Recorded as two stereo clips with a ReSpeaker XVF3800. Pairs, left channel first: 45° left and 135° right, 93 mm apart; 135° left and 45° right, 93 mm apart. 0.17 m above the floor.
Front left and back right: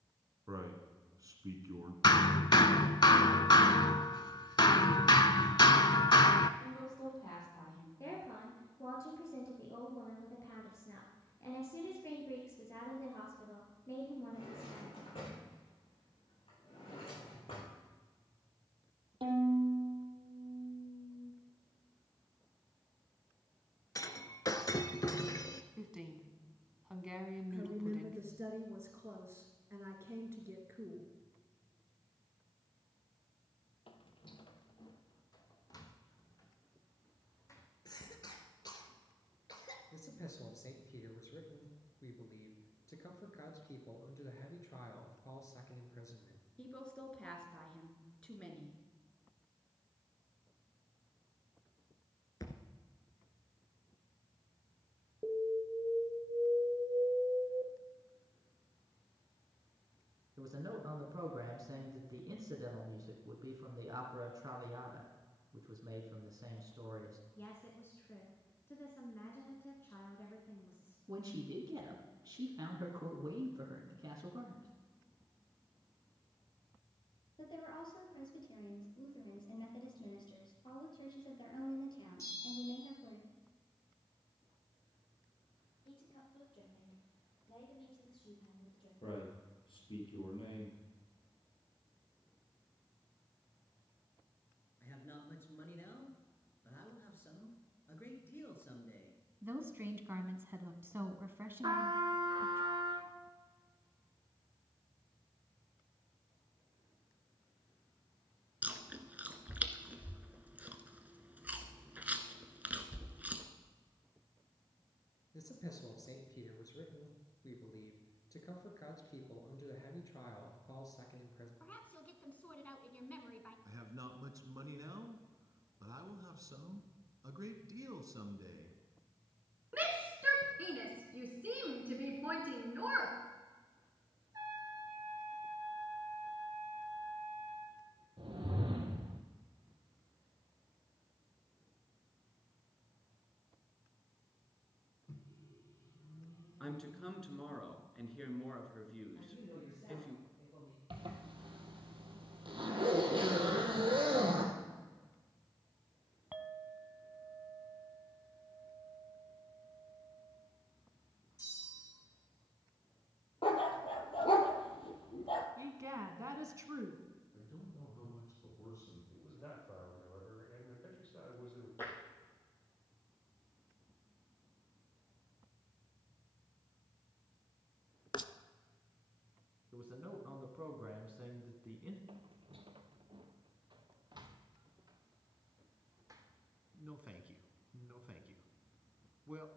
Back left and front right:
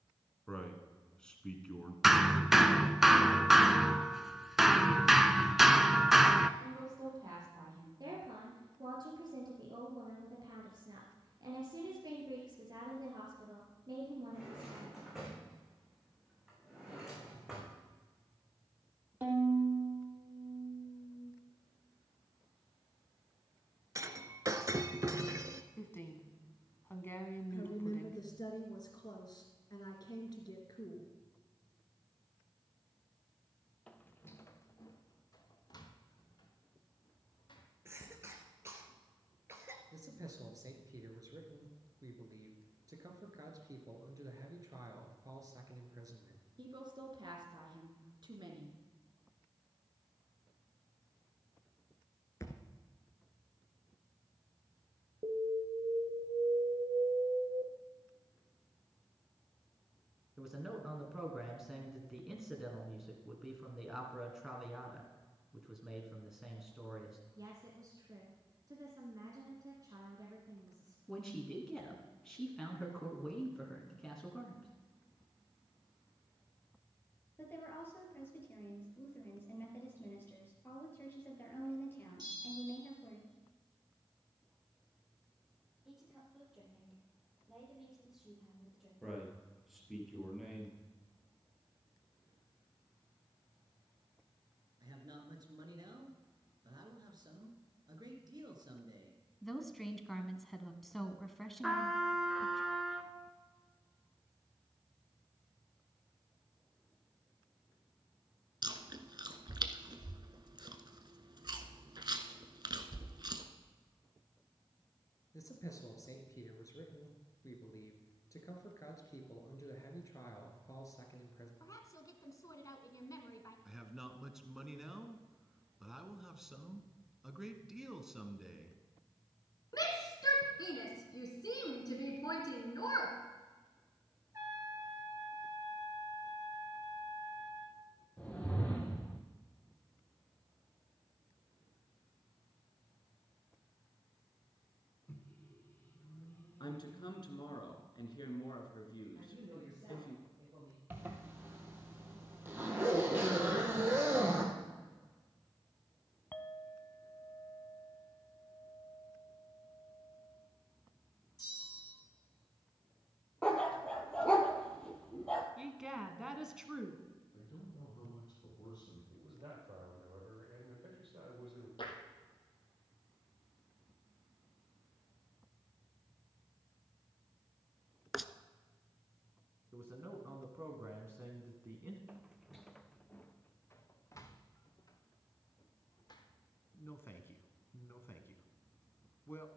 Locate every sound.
0.5 s a man speaking: 150° right, 1.9 m
2.0 s hammering: 40° left, 0.5 m
6.6 s a woman speaking: 5° left, 6.5 m
8.0 s a woman speaking: 10° right, 3 m
14.3 s a drawer: 40° left, 5 m
19.2 s a violin: 115° right, 3 m
23.9 s breaking glass: 5° left, 0.8 m
25.8 s a woman speaking: 155° left, 1.5 m
27.5 s a woman speaking: 170° left, 2 m
33.9 s footsteps: 60° left, 1.1 m; by 37.7 s 100° left, 3.5 m
37.9 s a cough: 15° left, 2.5 m
39.9 s a man speaking: straight ahead, 2.5 m
46.6 s a woman speaking: 30° right, 2.5 m
52.4 s a thud: 85° left, 1.3 m
55.2 s an alarm: 55° right, 1.8 m
60.4 s a man speaking: 130° right, 2 m
67.4 s a woman speaking: 10° right, 1.7 m
71.1 s a man speaking: 140° right, 1.8 m
77.4 s a woman speaking: 70° left, 4 m
82.2 s a bell: 10° right, 5.5 m
85.8 s a woman speaking: 40° left, 6.5 m
89.0 s a man speaking: 45° left, 3.5 m
94.8 s a man speaking: 15° right, 2.5 m
99.4 s a woman speaking: 140° right, 1.0 m
101.6 s a trumpet: 135° right, 1.1 m
108.6 s chewing: 65° right, 1.0 m
115.3 s a man speaking: 85° left, 2 m
121.6 s a woman speaking: 110° left, 1.7 m
123.7 s a man speaking: 130° right, 1.4 m
129.7 s a shout: 160° left, 2 m
134.3 s a trumpet: 90° right, 3 m
138.2 s a whoosh: 150° right, 1.7 m
145.1 s a microwave: 80° left, 1.6 m
146.6 s a man speaking: 130° left, 2.0 m
149.2 s a man speaking: 5° right, 5 m
150.9 s a zipper: 115° right, 2 m
156.3 s a clink: 170° left, 0.6 m
161.4 s a bell: 90° left, 5.5 m
163.4 s a dog barking: 55° left, 1.6 m
165.6 s a woman speaking: 125° right, 1.4 m
167.3 s a man speaking: 95° left, 5.5 m
169.1 s a man speaking: 30° right, 6 m
171.8 s tapping: 110° left, 3 m
178.1 s a rattle: 45° left, 0.5 m
179.7 s a man speaking: 75° right, 1.8 m
182.1 s footsteps: 115° right, 0.9 m; by 186.3 s 175° left, 2.5 m
186.7 s a man speaking: 165° left, 1.2 m